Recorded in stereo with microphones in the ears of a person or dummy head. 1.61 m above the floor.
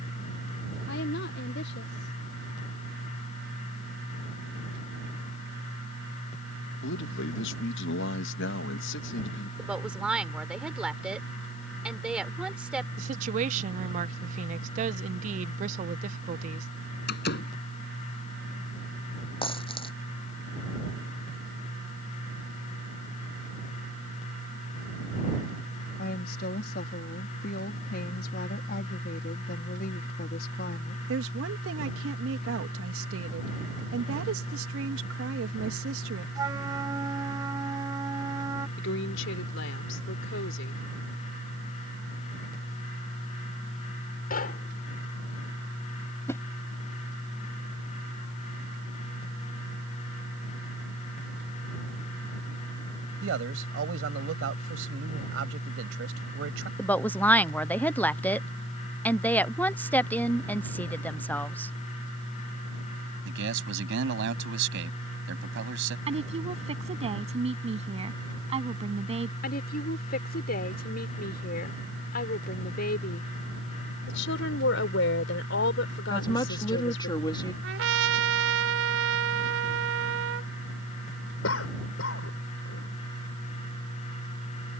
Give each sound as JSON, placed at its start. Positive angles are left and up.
{"t": 0.9, "sound": "a woman speaking", "side_deg": 70}
{"t": 6.8, "sound": "a man speaking", "side_deg": 80}
{"t": 9.6, "sound": "a woman speaking", "side_deg": -5}
{"t": 13.0, "sound": "a woman speaking", "side_deg": -50}
{"t": 17.1, "sound": "a door slam", "side_deg": 60}
{"t": 19.4, "sound": "a dropped coin", "side_deg": 30}
{"t": 25.9, "sound": "a woman speaking", "side_deg": 55}
{"t": 31.1, "sound": "a woman speaking", "side_deg": -85}
{"t": 36.4, "sound": "a flute", "side_deg": -20}
{"t": 38.8, "sound": "a woman speaking", "side_deg": 80}
{"t": 44.3, "sound": "knocking", "side_deg": 55}
{"t": 46.3, "sound": "a whoosh", "side_deg": 15}
{"t": 53.2, "sound": "a man speaking", "side_deg": -85}
{"t": 56.8, "sound": "a woman speaking", "side_deg": 10}
{"t": 63.2, "sound": "a man speaking", "side_deg": -85}
{"t": 66.1, "sound": "a woman speaking", "side_deg": -35}
{"t": 69.4, "sound": "a woman speaking", "side_deg": 55}
{"t": 74.1, "sound": "a woman speaking", "side_deg": 80}
{"t": 76.1, "sound": "a woman speaking", "side_deg": 25}
{"t": 77.6, "sound": "a trumpet", "side_deg": -80}
{"t": 81.4, "sound": "a cough", "side_deg": 85}